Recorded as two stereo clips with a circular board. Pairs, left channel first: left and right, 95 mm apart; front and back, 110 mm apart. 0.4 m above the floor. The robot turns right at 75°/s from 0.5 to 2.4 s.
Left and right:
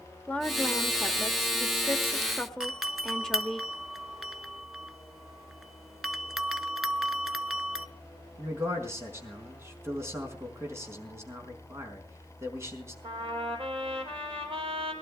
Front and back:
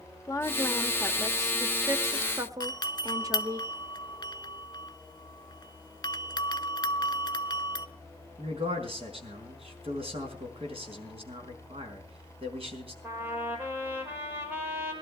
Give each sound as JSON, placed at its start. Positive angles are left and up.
{"t": 0.3, "sound": "a woman speaking", "azimuth_deg": 25, "distance_m": 1.0}
{"t": 2.6, "sound": "a doorbell", "azimuth_deg": -10, "distance_m": 1.4}
{"t": 8.4, "sound": "a man speaking", "azimuth_deg": -150, "distance_m": 4.5}
{"t": 13.0, "sound": "a trumpet", "azimuth_deg": -110, "distance_m": 5.5}